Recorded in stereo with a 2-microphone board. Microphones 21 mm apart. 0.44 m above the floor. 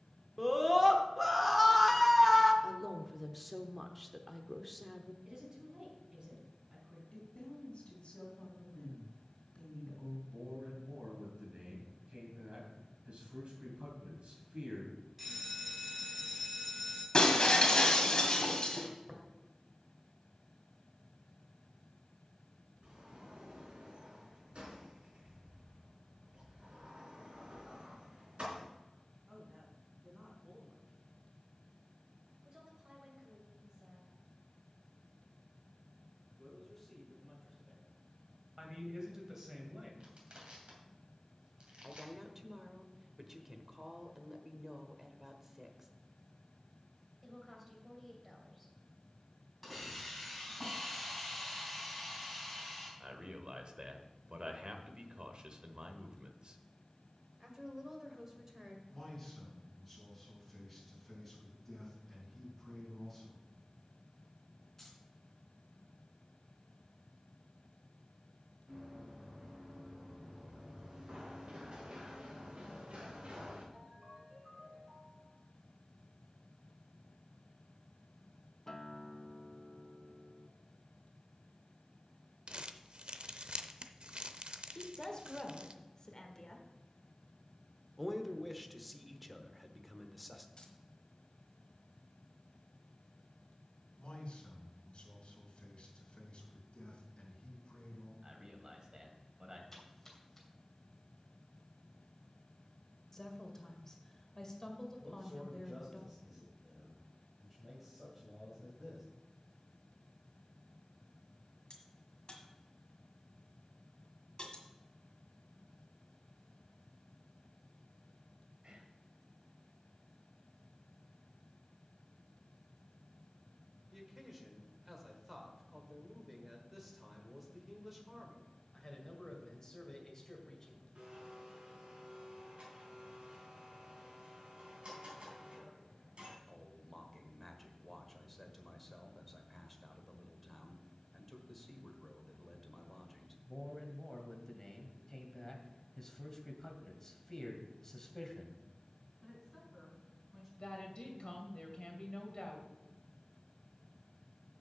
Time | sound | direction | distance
0.4 | a scream | 5° left (ahead or behind) | 1.1 m
2.6 | a man speaking | 5° left (ahead or behind) | 0.8 m
5.2 | a woman speaking | 40° right (ahead or behind) | 4.5 m
7.1 | a woman speaking | 65° left (ahead or behind) | 3 m
10.3 | a man speaking | 70° right (ahead or behind) | 3 m
15.2 | a bell | 15° right (ahead or behind) | 3 m
17.1 | breaking glass | 45° left (ahead or behind) | 1.7 m
19.1 | tapping | 40° right (ahead or behind) | 2 m
22.8 | a sliding door | 80° right | 3.5 m
29.3 | a woman speaking | 25° right (ahead or behind) | 3.5 m
32.4 | a woman speaking | 65° right (ahead or behind) | 1.9 m
36.4 | a man speaking | 10° left (ahead or behind) | 4.5 m
38.6 | a man speaking | 25° right (ahead or behind) | 2.5 m
40.0 | crushing | 65° right (ahead or behind) | 2.5 m
41.8 | a woman speaking | 20° right (ahead or behind) | 1.2 m
47.2 | a woman speaking | 5° left (ahead or behind) | 2.5 m
49.6 | a hiss | centre (ahead or behind) | 4 m
53.0 | a man speaking | 50° right (ahead or behind) | 1.2 m
57.4 | a woman speaking | 30° right (ahead or behind) | 1.8 m
58.9 | a man speaking | 5° right (ahead or behind) | 4.5 m
64.8 | keys jangling | 15° left (ahead or behind) | 3.5 m
68.7 | running footsteps | 10° right (ahead or behind) | 4 m
73.7 | a ringtone | 40° right (ahead or behind) | 4.5 m
78.7 | a guitar | 30° left (ahead or behind) | 0.7 m
82.5 | crumpling | 60° right (ahead or behind) | 0.6 m
84.8 | a woman speaking | 40° left (ahead or behind) | 1.5 m
88.0 | a man speaking | centre (ahead or behind) | 0.9 m
90.6 | keys jangling | 50° left (ahead or behind) | 1.5 m
94.0 | a man speaking | 70° left (ahead or behind) | 2.5 m
98.2 | a man speaking | 45° right (ahead or behind) | 2.5 m
99.7 | a splash | 10° left (ahead or behind) | 3 m
103.1 | a woman speaking | 25° left (ahead or behind) | 1.8 m
105.0 | a man speaking | 5° right (ahead or behind) | 2.5 m
111.7 | a crack | 50° left (ahead or behind) | 1.7 m
118.6 | whispering | 65° right (ahead or behind) | 1.7 m
123.9 | a man speaking | 15° right (ahead or behind) | 1.6 m
128.7 | a man speaking | 25° left (ahead or behind) | 2 m
130.9 | a blender | 65° right (ahead or behind) | 3.5 m
136.5 | a man speaking | 5° left (ahead or behind) | 1.4 m
143.5 | a man speaking | 25° left (ahead or behind) | 1.9 m
149.2 | a woman speaking | 10° right (ahead or behind) | 4.5 m
150.6 | a woman speaking | 50° left (ahead or behind) | 2 m